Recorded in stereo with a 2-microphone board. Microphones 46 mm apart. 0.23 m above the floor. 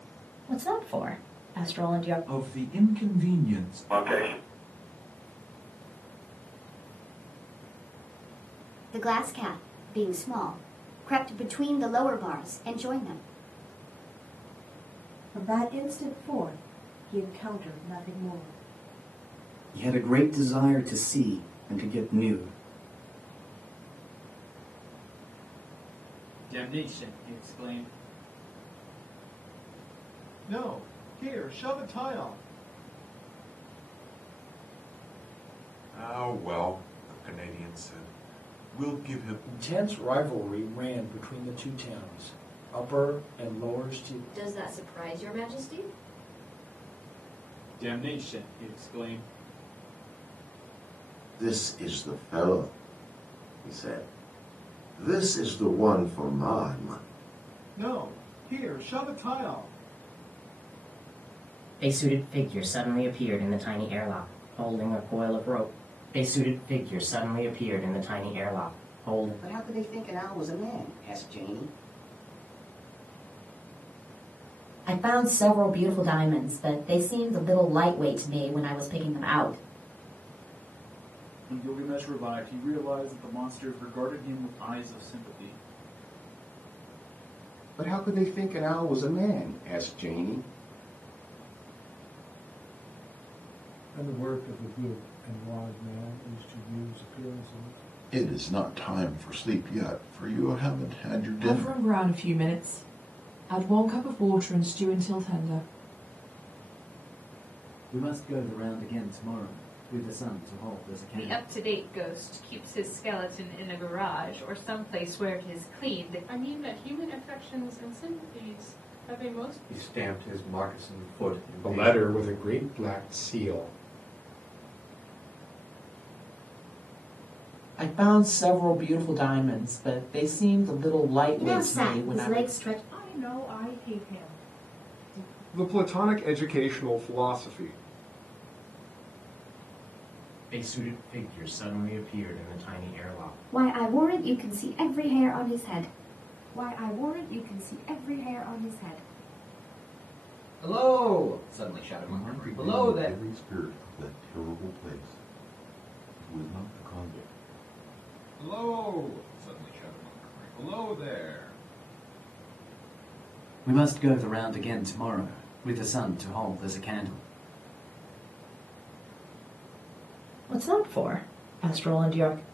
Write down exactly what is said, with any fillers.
What's that for? Asked Roland York. Of the inconvenience. Okay. The glass cat, being small, crept between the lower bars and joined them. From that instant forth, he encountered nothing more. He had a great desire to see and to get nude. Damnation, he exclaimed. No, here, shove a tie on. Oh, well, the Canadian said. We'll give him... Intense rivalry ran between the two towns, Upper and Lower Steele. Does that surprise your Majesty? Damnation, he exclaimed. This is the fellow, he said. This is the one for my money. No, here, shove a tie on. A suited figure suddenly appeared in the tiny airlock, holding a coil of rope. A suited figure suddenly appeared in the tiny airlock, holding... But how could they think an owl was a man? Asked Janie. I found several beautiful diamonds, but they seemed a little lightweight to me when I was picking them out. When Gilgamesh revived, he realized that the monsters regarded him with eyes of sympathy. But how could they think an owl was a man? Asked Janie. And the work of a good and wise man is to use appearances. It is not time for sleep yet, for you haven't had your dinner. Cover and brown a few minutes. Add one cup of water and stew until tender. We must go the round again tomorrow, with the sun to hold as a can. The up-to-date ghost keeps his skeleton in a garage or someplace where it is cleaned. I mean that human affections and sympathies have a most... He stamped his moccasin foot in a letter with a great black seal. I found several beautiful diamonds, but they seemed a little lightweight to me when I... His legs stretched. I know, I hate him. The Platonic educational philosophy. A suited figure suddenly appeared in the tiny airlock. Why, I warrant you can see every hair on his head. Why, I warrant you can see every hair on his head. Hello! Suddenly shouted Montgomery. Below that. Every spirit of that terrible place. It was not the convict. Hello! Suddenly shouted Montgomery. Below there. We must go the round again tomorrow, with the sun to hold as a candle. What's that for? Asked Roland York.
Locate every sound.
0.5 s a woman speaking: 20° right (ahead or behind), 1.4 m
2.3 s a woman speaking: 20° right (ahead or behind), 3.5 m
3.9 s a man speaking: 30° right (ahead or behind), 1.1 m
8.9 s a woman speaking: 10° left (ahead or behind), 1.2 m
15.3 s a woman speaking: 25° right (ahead or behind), 2.5 m
19.7 s a man speaking: 50° right (ahead or behind), 2.5 m
26.5 s a man speaking: 50° right (ahead or behind), 3 m
30.5 s a man speaking: 25° left (ahead or behind), 1.3 m
35.9 s a man speaking: 10° left (ahead or behind), 1.3 m
39.5 s a man speaking: 40° left (ahead or behind), 2 m
44.3 s a woman speaking: 15° right (ahead or behind), 3 m
47.8 s a man speaking: 10° right (ahead or behind), 2.5 m
51.4 s a man speaking: centre (ahead or behind), 2.5 m
57.8 s a man speaking: 55° right (ahead or behind), 2 m
61.8 s a man speaking: 5° right (ahead or behind), 3 m
66.1 s a man speaking: 30° right (ahead or behind), 2.0 m
69.4 s a man speaking: 25° left (ahead or behind), 2.5 m
74.9 s a woman speaking: 35° right (ahead or behind), 1.7 m
81.5 s a man speaking: 40° right (ahead or behind), 1.1 m
87.8 s a man speaking: 35° left (ahead or behind), 1.7 m
93.9 s a man speaking: 65° left (ahead or behind), 3 m
98.1 s a man speaking: 10° left (ahead or behind), 1.2 m
101.4 s a woman speaking: 25° right (ahead or behind), 1.8 m
107.9 s a man speaking: 45° left (ahead or behind), 1.3 m
111.1 s a woman speaking: 40° left (ahead or behind), 2 m
116.3 s a woman speaking: 15° right (ahead or behind), 3 m
119.7 s a man speaking: 65° left (ahead or behind), 2.5 m
121.6 s a man speaking: 15° left (ahead or behind), 2.5 m
127.8 s a woman speaking: 25° left (ahead or behind), 1.5 m
131.4 s a woman speaking: 25° left (ahead or behind), 2 m
132.9 s a woman speaking: 55° left (ahead or behind), 2.5 m
135.5 s a man speaking: 10° right (ahead or behind), 1.8 m
140.5 s a man speaking: 25° left (ahead or behind), 2.5 m
143.5 s a woman speaking: 40° left (ahead or behind), 2 m
146.5 s a woman speaking: 55° left (ahead or behind), 1.8 m
150.6 s a man speaking: 45° left (ahead or behind), 2.0 m
152.1 s a man speaking: 20° right (ahead or behind), 1.1 m
158.4 s a man speaking: 5° left (ahead or behind), 1.9 m
163.7 s a man speaking: 25° left (ahead or behind), 1.2 m
170.5 s a woman speaking: 10° right (ahead or behind), 1.9 m